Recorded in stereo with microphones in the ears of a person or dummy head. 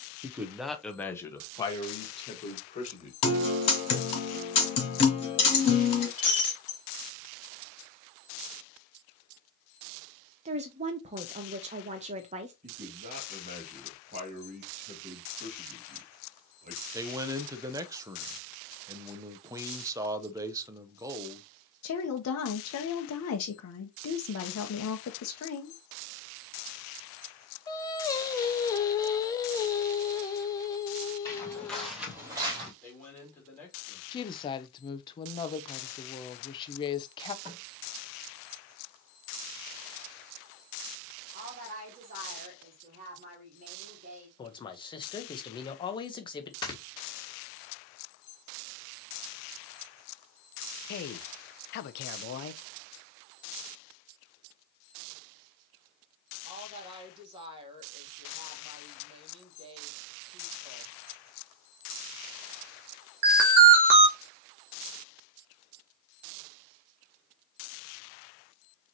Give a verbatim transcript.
He could not imagine a fiery, tempered person. There is one point on which I want your advice. He could not imagine a fiery, tempered person. Like they went into the next room, and when the queen saw the basin of gold, Cherry'll die, Cherry'll die, she cried. Do somebody help me off with the string. They went into the next room. She decided to move to another part of the world where she raised cattle. All that I desire is to have my remaining days towards my sister, his demeanor always exhibit. Hey, have a care, boy. All that I desire is to have my remaining days peaceful.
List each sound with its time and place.
0.2 s a man speaking: 20° right (ahead or behind), 0.8 m; by 3.1 s 35° left (ahead or behind), 1.8 m
3.2 s a guitar: 35° left (ahead or behind), 1.7 m
6.2 s breaking glass: 40° left (ahead or behind), 0.9 m
10.4 s a woman speaking: 40° right (ahead or behind), 0.6 m
12.6 s a man speaking: 45° right (ahead or behind), 2 m
16.9 s a man speaking: 15° right (ahead or behind), 0.6 m
21.8 s a woman speaking: 80° left, 0.8 m
27.7 s singing: 20° left (ahead or behind), 0.5 m
31.2 s footsteps: 25° left (ahead or behind), 2 m; by 32.7 s 25° right (ahead or behind), 1.9 m
32.8 s a man speaking: 10° left (ahead or behind), 2.5 m
34.1 s a woman speaking: 30° left (ahead or behind), 0.6 m
37.4 s knocking: 20° right (ahead or behind), 2.5 m
41.3 s a woman speaking: 45° right (ahead or behind), 1.5 m
44.4 s a man speaking: 25° left (ahead or behind), 0.9 m
46.6 s snoring: 25° left (ahead or behind), 1.8 m
50.9 s a man speaking: 60° left (ahead or behind), 0.6 m
56.5 s a woman speaking: 25° right (ahead or behind), 1.2 m
63.2 s an alarm: 55° right (ahead or behind), 1.3 m